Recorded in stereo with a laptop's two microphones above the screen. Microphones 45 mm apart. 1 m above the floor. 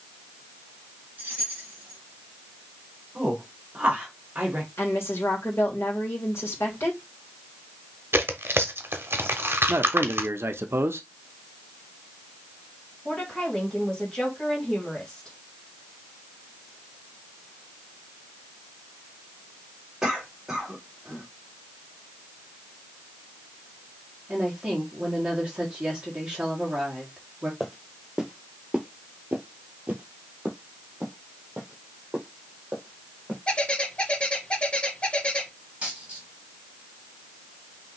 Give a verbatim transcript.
Oh, ah, I reckon. And Missus Rockerbilt never even suspected? Not a friend of yours, I suppose. Mordecai Lincoln was a joker and humorist. And I think when another such yesterday shall have arrived, where...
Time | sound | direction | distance
1.2 | keys jangling | 40° right (ahead or behind) | 3 m
3.1 | a woman speaking | 35° right (ahead or behind) | 2.5 m
4.8 | a woman speaking | 70° left (ahead or behind) | 1.9 m
8.1 | tearing paper | 60° right (ahead or behind) | 0.9 m
9.7 | a man speaking | 65° right (ahead or behind) | 0.6 m
13.1 | a woman speaking | 15° left (ahead or behind) | 2 m
20.0 | a cough | 15° right (ahead or behind) | 2.5 m
24.3 | a woman speaking | 20° right (ahead or behind) | 1.9 m
27.6 | footsteps | 5° right (ahead or behind) | 1.2 m
33.5 | a bird | 20° left (ahead or behind) | 0.7 m
35.8 | a dropped coin | 25° right (ahead or behind) | 2.5 m